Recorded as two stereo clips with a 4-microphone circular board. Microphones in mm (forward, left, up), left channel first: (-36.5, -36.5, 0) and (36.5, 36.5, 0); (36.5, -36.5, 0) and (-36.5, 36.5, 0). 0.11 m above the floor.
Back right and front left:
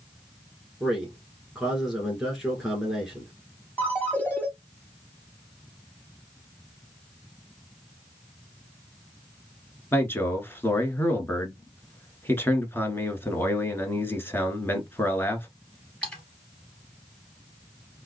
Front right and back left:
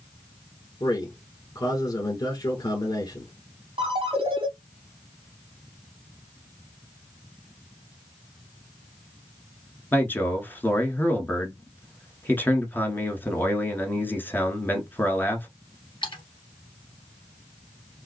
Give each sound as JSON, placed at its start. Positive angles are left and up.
{"t": 0.8, "sound": "a man speaking", "azimuth_deg": -40, "distance_m": 1.4}
{"t": 3.8, "sound": "a ringtone", "azimuth_deg": 155, "distance_m": 2.0}
{"t": 9.9, "sound": "a man speaking", "azimuth_deg": -95, "distance_m": 1.1}
{"t": 16.0, "sound": "a splash", "azimuth_deg": -55, "distance_m": 2.5}